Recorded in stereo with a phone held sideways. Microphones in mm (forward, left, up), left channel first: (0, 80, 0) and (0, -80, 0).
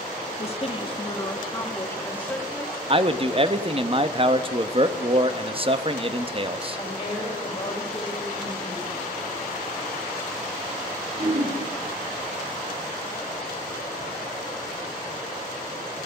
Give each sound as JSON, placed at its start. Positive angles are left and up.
{"t": 0.4, "sound": "a woman speaking", "side_deg": 40, "distance_m": 1.5}
{"t": 2.9, "sound": "a man speaking", "side_deg": -35, "distance_m": 0.7}
{"t": 6.8, "sound": "a woman speaking", "side_deg": 30, "distance_m": 3.0}
{"t": 11.2, "sound": "throat clearing", "side_deg": -50, "distance_m": 6.0}